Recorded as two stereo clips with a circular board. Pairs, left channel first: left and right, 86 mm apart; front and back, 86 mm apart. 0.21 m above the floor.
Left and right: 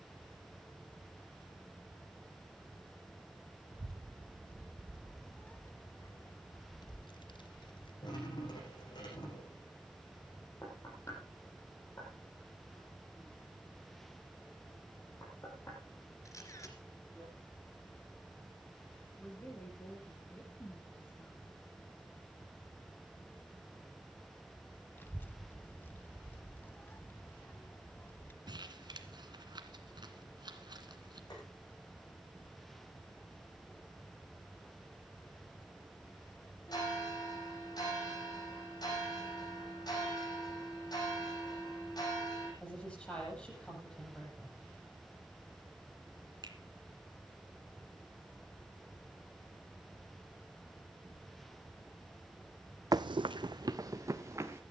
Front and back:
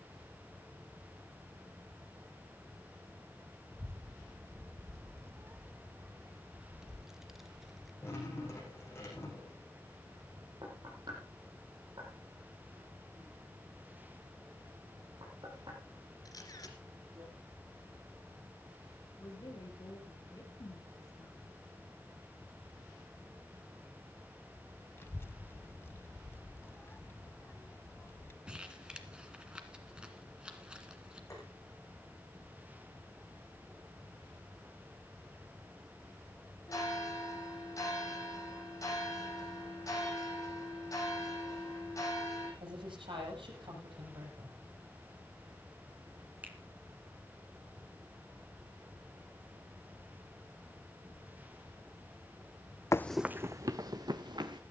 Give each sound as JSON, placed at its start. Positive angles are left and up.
{"t": 3.7, "sound": "a child speaking", "azimuth_deg": -120, "distance_m": 1.1}
{"t": 8.0, "sound": "dripping", "azimuth_deg": 60, "distance_m": 9.5}
{"t": 10.6, "sound": "knocking", "azimuth_deg": 145, "distance_m": 7.0}
{"t": 16.2, "sound": "a camera shutter", "azimuth_deg": 40, "distance_m": 2.5}
{"t": 19.2, "sound": "a woman speaking", "azimuth_deg": 30, "distance_m": 2.5}
{"t": 25.0, "sound": "a child speaking", "azimuth_deg": 45, "distance_m": 0.7}
{"t": 28.5, "sound": "crumpling", "azimuth_deg": -105, "distance_m": 1.8}
{"t": 31.3, "sound": "tapping", "azimuth_deg": 55, "distance_m": 8.5}
{"t": 36.7, "sound": "a bell", "azimuth_deg": 50, "distance_m": 7.5}
{"t": 42.6, "sound": "a woman speaking", "azimuth_deg": 165, "distance_m": 8.5}
{"t": 46.4, "sound": "a finger snap", "azimuth_deg": -115, "distance_m": 2.5}
{"t": 52.9, "sound": "running footsteps", "azimuth_deg": -50, "distance_m": 0.5}